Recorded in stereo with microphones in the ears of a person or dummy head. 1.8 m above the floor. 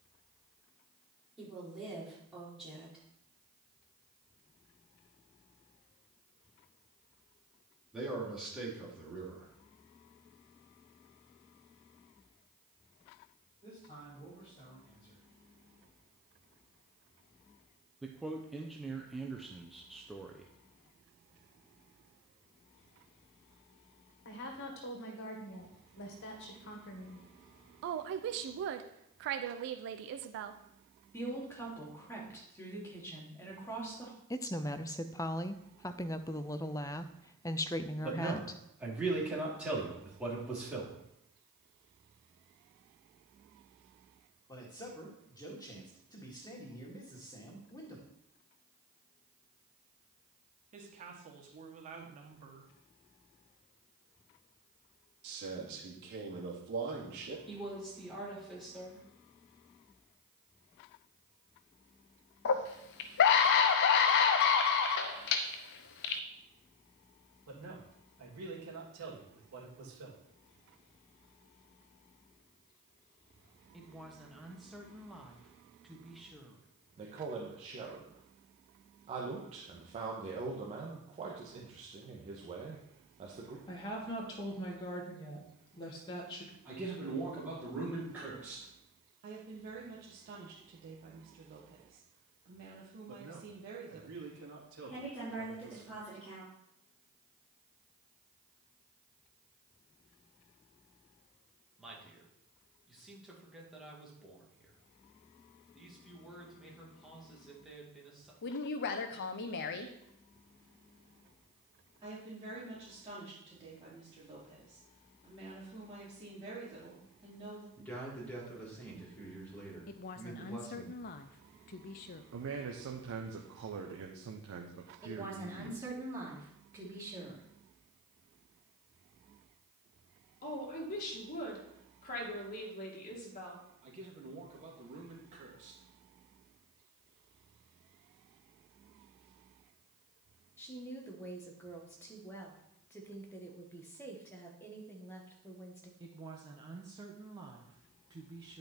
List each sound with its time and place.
1.4 s a woman speaking: 5° right (ahead or behind), 4.5 m
7.9 s a man speaking: 5° right (ahead or behind), 3 m
13.6 s a man speaking: 30° left (ahead or behind), 5.5 m
18.0 s a man speaking: centre (ahead or behind), 0.8 m
24.2 s a woman speaking: 60° left (ahead or behind), 1.7 m
27.8 s a woman speaking: 55° right (ahead or behind), 0.7 m
31.1 s a woman speaking: 15° left (ahead or behind), 3 m
34.3 s a woman speaking: 15° left (ahead or behind), 0.5 m
38.0 s a man speaking: 5° right (ahead or behind), 3 m
44.5 s a man speaking: 15° left (ahead or behind), 1.9 m
50.7 s a woman speaking: 40° right (ahead or behind), 1.7 m
55.2 s a man speaking: 55° right (ahead or behind), 3 m
57.5 s a woman speaking: 5° left (ahead or behind), 6 m
62.5 s a scream: 60° left (ahead or behind), 0.8 m
67.5 s a man speaking: 85° right, 3 m
73.7 s a woman speaking: centre (ahead or behind), 1.4 m
77.0 s a man speaking: 35° right (ahead or behind), 1.3 m
83.7 s a woman speaking: 25° left (ahead or behind), 2.5 m
86.7 s a man speaking: 10° right (ahead or behind), 2.5 m
89.2 s a woman speaking: 50° right (ahead or behind), 1.4 m
93.1 s a man speaking: 80° right, 3 m
94.9 s a woman speaking: 5° left (ahead or behind), 4.5 m
101.8 s a man speaking: 5° right (ahead or behind), 3 m
108.4 s a woman speaking: 55° left (ahead or behind), 0.9 m
112.0 s a woman speaking: 20° right (ahead or behind), 4 m
117.8 s a man speaking: 5° left (ahead or behind), 5 m
119.9 s a woman speaking: 35° left (ahead or behind), 0.5 m
122.3 s a man speaking: 75° right (ahead or behind), 1.0 m
125.0 s a woman speaking: 15° right (ahead or behind), 3.5 m
130.4 s a woman speaking: 45° left (ahead or behind), 2.5 m
133.8 s a man speaking: 40° right (ahead or behind), 3 m
140.6 s a woman speaking: 10° left (ahead or behind), 1.8 m
146.0 s a woman speaking: 20° right (ahead or behind), 0.9 m